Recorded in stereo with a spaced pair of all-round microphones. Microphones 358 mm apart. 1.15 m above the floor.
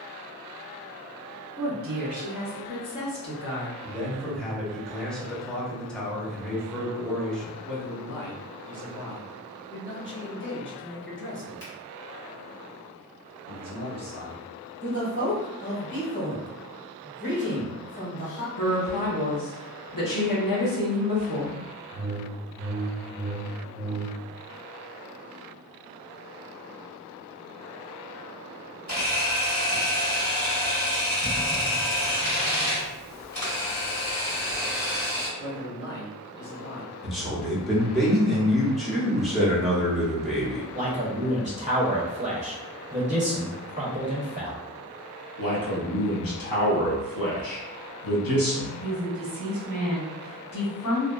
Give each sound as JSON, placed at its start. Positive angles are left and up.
{"t": 1.6, "sound": "a woman speaking", "side_deg": 70, "distance_m": 1.4}
{"t": 3.8, "sound": "a man speaking", "side_deg": 0, "distance_m": 0.8}
{"t": 7.7, "sound": "a man speaking", "side_deg": 55, "distance_m": 0.8}
{"t": 9.7, "sound": "a man speaking", "side_deg": 35, "distance_m": 0.6}
{"t": 11.6, "sound": "a finger snap", "side_deg": 80, "distance_m": 1.7}
{"t": 13.5, "sound": "a man speaking", "side_deg": 65, "distance_m": 1.7}
{"t": 14.8, "sound": "a woman speaking", "side_deg": 30, "distance_m": 1.3}
{"t": 18.6, "sound": "a woman speaking", "side_deg": 65, "distance_m": 0.9}
{"t": 21.9, "sound": "a whoosh", "side_deg": 5, "distance_m": 1.0}
{"t": 28.9, "sound": "a camera shutter", "side_deg": 50, "distance_m": 1.7}
{"t": 35.4, "sound": "a man speaking", "side_deg": 40, "distance_m": 1.5}
{"t": 37.0, "sound": "a man speaking", "side_deg": 0, "distance_m": 0.6}
{"t": 40.7, "sound": "a man speaking", "side_deg": -20, "distance_m": 0.5}
{"t": 45.4, "sound": "a man speaking", "side_deg": 70, "distance_m": 0.9}
{"t": 48.8, "sound": "a woman speaking", "side_deg": 70, "distance_m": 1.6}